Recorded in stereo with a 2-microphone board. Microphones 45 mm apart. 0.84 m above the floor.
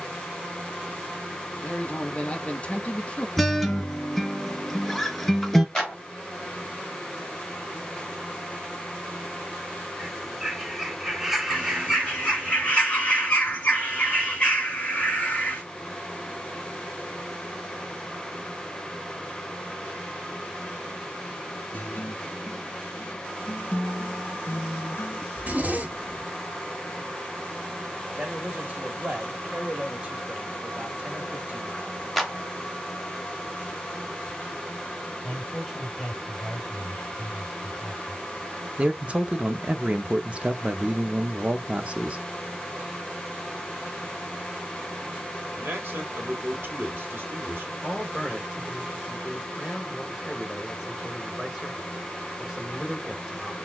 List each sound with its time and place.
1.6 s a man speaking: 30° left (ahead or behind), 0.9 m
3.4 s a guitar: 10° left (ahead or behind), 0.7 m
5.8 s a clap: 20° left (ahead or behind), 3 m
10.0 s a bird: 10° right (ahead or behind), 1.8 m
11.5 s a bird: 30° left (ahead or behind), 2.5 m
21.7 s a guitar: 50° left (ahead or behind), 1.0 m
25.4 s a zipper: 30° right (ahead or behind), 1.1 m
28.2 s a man speaking: 30° right (ahead or behind), 1.6 m
32.2 s a clap: 5° left (ahead or behind), 0.9 m
35.2 s a man speaking: 10° left (ahead or behind), 4 m
38.8 s a man speaking: 30° right (ahead or behind), 0.7 m
45.6 s a man speaking: 55° right (ahead or behind), 2 m
47.8 s a man speaking: centre (ahead or behind), 3.5 m